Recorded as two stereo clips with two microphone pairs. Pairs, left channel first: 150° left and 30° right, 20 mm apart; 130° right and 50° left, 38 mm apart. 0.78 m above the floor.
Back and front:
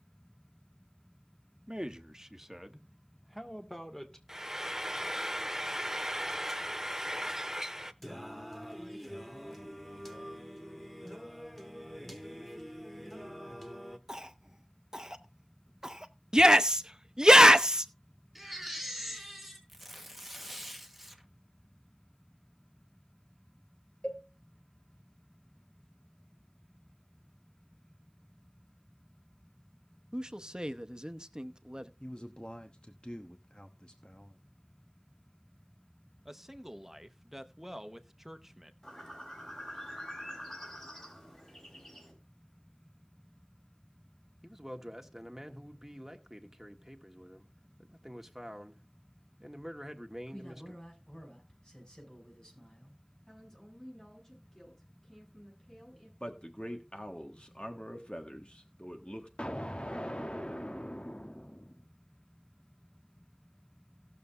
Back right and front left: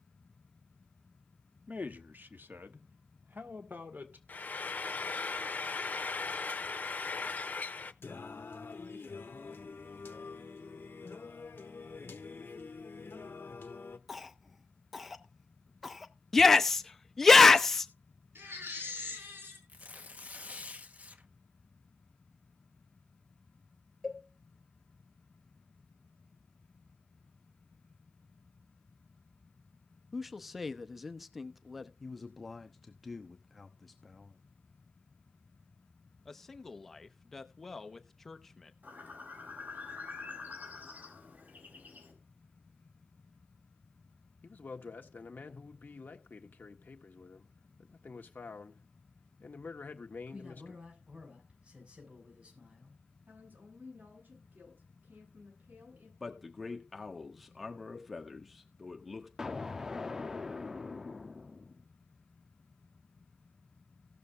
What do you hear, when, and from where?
1.7 s a man speaking: 5° left, 1.0 m; by 4.2 s 80° left, 2 m
4.3 s frying: 100° right, 0.7 m
8.0 s singing: 130° right, 1.2 m
14.1 s a cough: 40° right, 0.7 m
16.3 s a shout: 55° right, 0.8 m
18.4 s a baby crying: 55° left, 4.5 m
19.7 s tearing paper: 55° left, 1.1 m
24.0 s a cowbell: 135° left, 3 m
30.1 s a man speaking: 35° right, 0.8 m
32.0 s a man speaking: 140° left, 0.9 m
36.2 s a man speaking: 65° right, 0.9 m
38.8 s a bird: 90° left, 4.5 m
44.4 s a man speaking: 105° right, 1.5 m
50.3 s a man speaking: 110° left, 6.5 m
53.3 s a woman speaking: 80° left, 9.5 m
56.2 s a man speaking: 135° left, 1.4 m
59.4 s an explosion: 125° left, 0.7 m